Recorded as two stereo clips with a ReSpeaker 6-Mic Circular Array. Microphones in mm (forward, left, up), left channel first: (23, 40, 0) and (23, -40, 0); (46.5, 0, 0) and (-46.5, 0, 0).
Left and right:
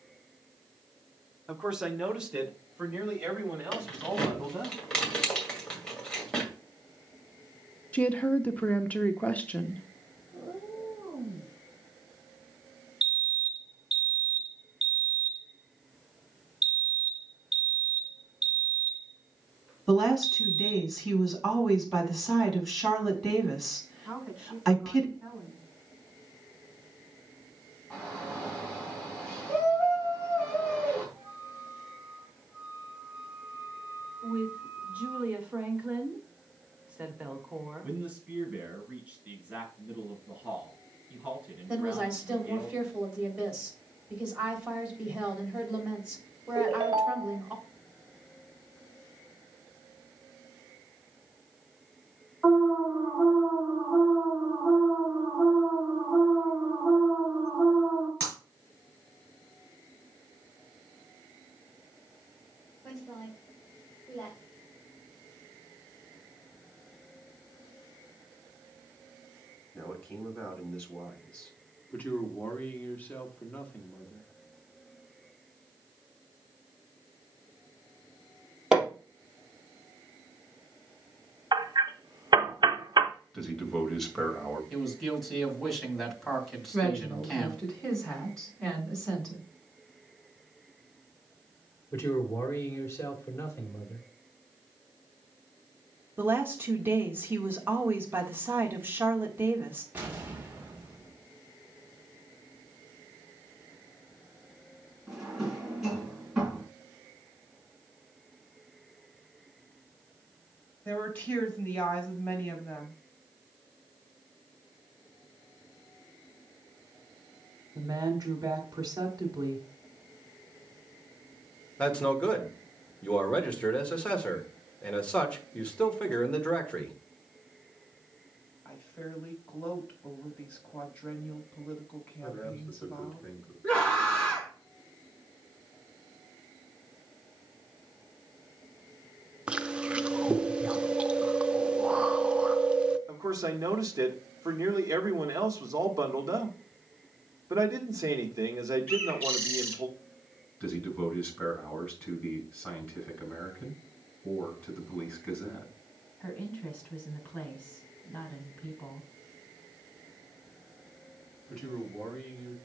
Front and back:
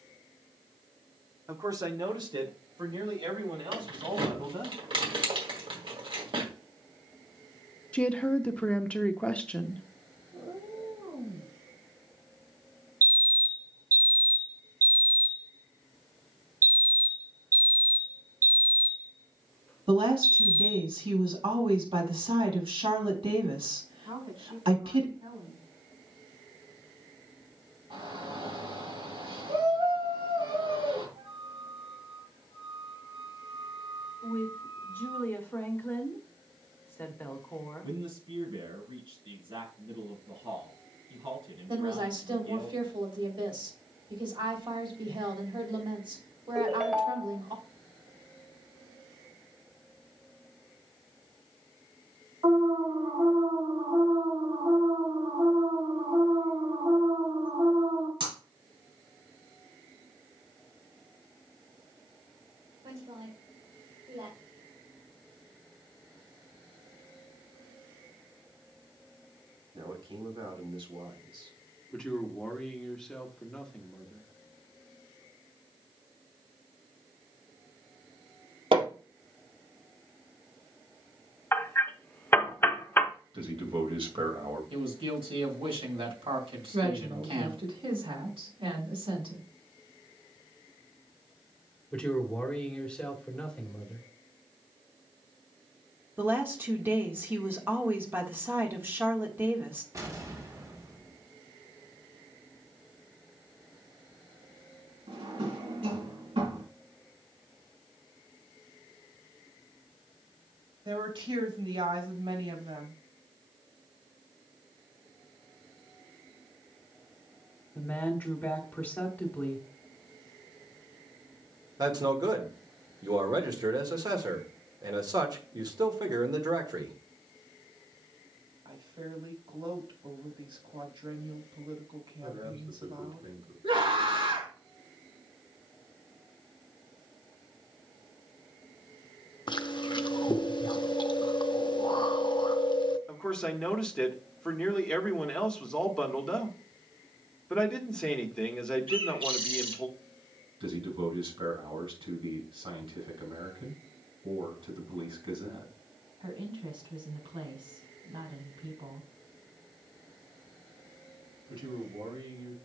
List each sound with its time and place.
1.5 s a man speaking: 170° right, 1.1 m
3.7 s keys jangling: 170° left, 2 m
7.9 s a woman speaking: 55° left, 0.7 m
10.3 s a cat meowing: 135° right, 1.9 m
13.0 s a fire alarm: 20° right, 2 m
19.9 s a woman speaking: straight behind, 3.5 m
24.1 s a woman speaking: 170° right, 4.5 m
27.9 s a shout: 165° left, 4 m
31.1 s a flute: 165° right, 4 m
34.2 s a woman speaking: 40° right, 1.2 m
37.8 s a man speaking: 165° right, 4 m
41.7 s a woman speaking: 165° right, 3 m
46.5 s a ringtone: 95° right, 1.5 m
52.4 s an alarm: 175° left, 5.5 m
58.2 s breaking glass: 160° left, 4 m
62.8 s a woman speaking: 170° left, 2.5 m
69.7 s a man speaking: 165° left, 3 m
71.9 s a man speaking: 70° left, 1.3 m
78.7 s hammering: 175° right, 3.5 m
81.5 s hammering: 65° right, 1.0 m
83.3 s a man speaking: 175° left, 2.0 m
84.7 s a man speaking: 175° left, 3 m
86.7 s a woman speaking: 170° left, 3.5 m
91.9 s a man speaking: 75° left, 1.6 m
96.2 s a woman speaking: 130° right, 1.6 m
99.9 s an explosion: 145° right, 1.9 m
105.1 s a drawer: 175° right, 3 m
110.8 s a woman speaking: 160° left, 3 m
117.8 s a woman speaking: 65° right, 1.7 m
121.8 s a man speaking: 160° left, 1.5 m
128.7 s a woman speaking: 160° left, 3 m
132.2 s a man speaking: straight behind, 5.5 m
133.6 s a scream: 165° left, 5.5 m
139.5 s chewing: 15° right, 0.5 m
143.1 s a man speaking: 80° right, 1.2 m
148.9 s a bird: 170° left, 5.5 m
150.6 s a man speaking: 165° left, 4 m
156.2 s a woman speaking: 160° left, 4 m
161.5 s a man speaking: 175° left, 3.5 m